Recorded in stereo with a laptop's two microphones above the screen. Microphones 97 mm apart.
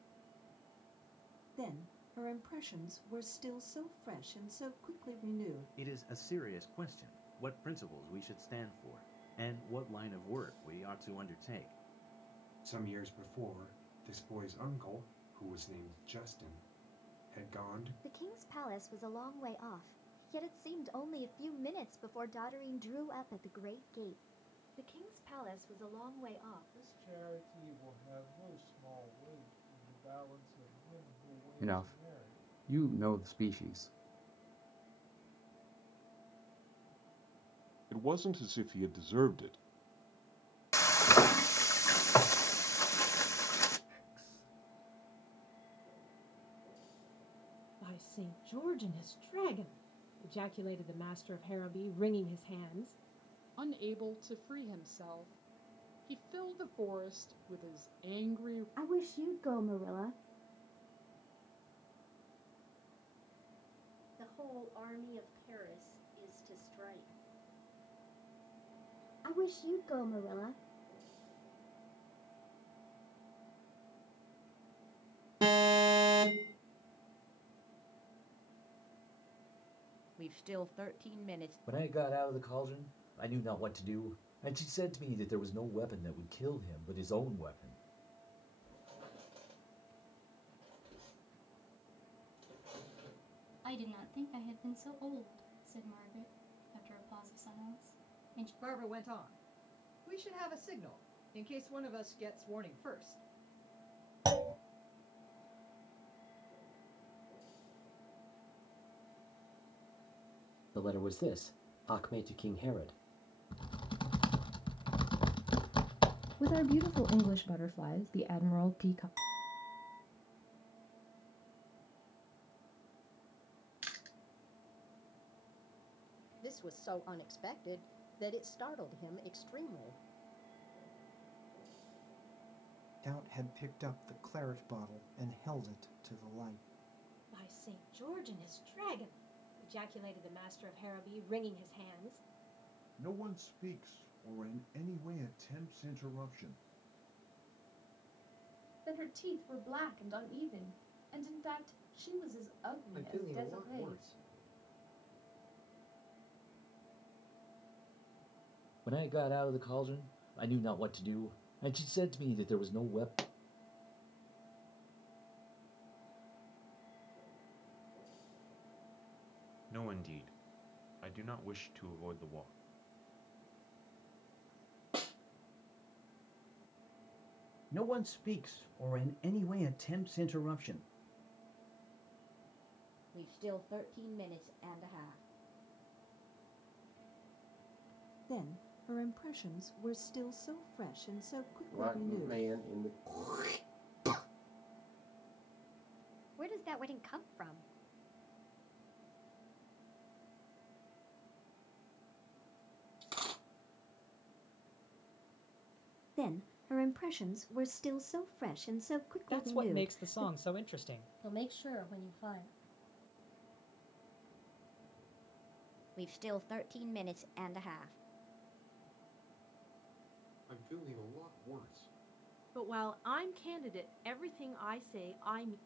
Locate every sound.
1.6 s a woman speaking: 45° right (ahead or behind), 2 m
5.8 s a man speaking: 30° left (ahead or behind), 0.6 m
12.7 s a man speaking: 80° right, 2 m
18.0 s a woman speaking: 30° left (ahead or behind), 0.6 m
24.8 s a woman speaking: 15° right (ahead or behind), 1.6 m
26.7 s a man speaking: 40° right (ahead or behind), 4 m
31.6 s a man speaking: 35° right (ahead or behind), 0.6 m
37.9 s a man speaking: 55° right (ahead or behind), 0.6 m
40.7 s frying: 30° left (ahead or behind), 0.6 m
43.9 s whispering: 25° right (ahead or behind), 1.7 m
47.8 s a woman speaking: 60° left (ahead or behind), 0.6 m
53.6 s a woman speaking: 50° right (ahead or behind), 0.5 m
58.8 s a woman speaking: 25° right (ahead or behind), 0.7 m
64.2 s a woman speaking: 35° right (ahead or behind), 2 m
69.2 s a woman speaking: 45° left (ahead or behind), 0.8 m
75.4 s an alarm: 50° right (ahead or behind), 3 m
80.2 s a woman speaking: 10° right (ahead or behind), 0.6 m
81.7 s a man speaking: 35° left (ahead or behind), 1.2 m
88.6 s a squeak: 75° right (ahead or behind), 2.5 m
93.6 s a woman speaking: 85° right, 4 m
98.6 s a woman speaking: 10° right (ahead or behind), 1.2 m
104.2 s a clunk: 45° right (ahead or behind), 1.0 m
110.8 s a man speaking: 50° left (ahead or behind), 0.9 m
113.5 s typing on a keyboard: 55° left (ahead or behind), 0.6 m
116.4 s a woman speaking: 30° left (ahead or behind), 0.6 m
119.2 s a clink: 35° right (ahead or behind), 3.5 m
123.8 s chewing: 20° right (ahead or behind), 2 m
126.4 s a woman speaking: 45° left (ahead or behind), 0.6 m
133.0 s a man speaking: 35° right (ahead or behind), 1.0 m
137.3 s a woman speaking: 55° right (ahead or behind), 2.5 m
143.0 s a man speaking: 30° right (ahead or behind), 1.0 m
148.9 s a woman speaking: 40° right (ahead or behind), 1.9 m
152.9 s a man speaking: 55° right (ahead or behind), 2.5 m
158.9 s a man speaking: 50° left (ahead or behind), 0.8 m
163.2 s a pop: centre (ahead or behind), 0.6 m
169.7 s a man speaking: centre (ahead or behind), 0.7 m
174.9 s a snare drum: 70° right (ahead or behind), 2.5 m
177.7 s a man speaking: 15° left (ahead or behind), 0.8 m
183.1 s a woman speaking: 50° right (ahead or behind), 0.9 m
188.3 s a woman speaking: 45° left (ahead or behind), 0.7 m
191.7 s a man speaking: 55° right (ahead or behind), 2 m
193.1 s throat clearing: 40° right (ahead or behind), 0.9 m
196.4 s a woman speaking: 10° right (ahead or behind), 0.7 m
203.0 s a dropped coin: 60° right (ahead or behind), 3 m
206.2 s a woman speaking: 5° right (ahead or behind), 0.6 m
209.3 s a man speaking: 60° left (ahead or behind), 0.6 m
211.2 s a woman speaking: 50° left (ahead or behind), 1.3 m
216.0 s a woman speaking: centre (ahead or behind), 0.7 m
220.5 s a man speaking: 75° right (ahead or behind), 3 m
222.6 s a woman speaking: 10° right (ahead or behind), 0.6 m